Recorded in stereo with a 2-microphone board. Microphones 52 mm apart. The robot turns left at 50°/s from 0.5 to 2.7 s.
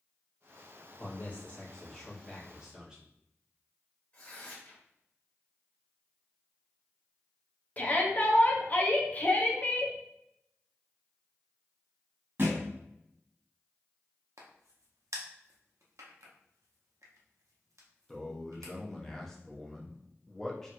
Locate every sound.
1.0 s a man speaking: 65° left, 1.3 m; by 3.0 s 20° right, 1.3 m
4.1 s tearing paper: 30° left (ahead or behind), 1.4 m
7.8 s a shout: 35° left (ahead or behind), 0.7 m
12.4 s a thud: 45° right (ahead or behind), 1.5 m
14.4 s a crack: 75° right (ahead or behind), 0.7 m
18.1 s a man speaking: 10° left (ahead or behind), 0.8 m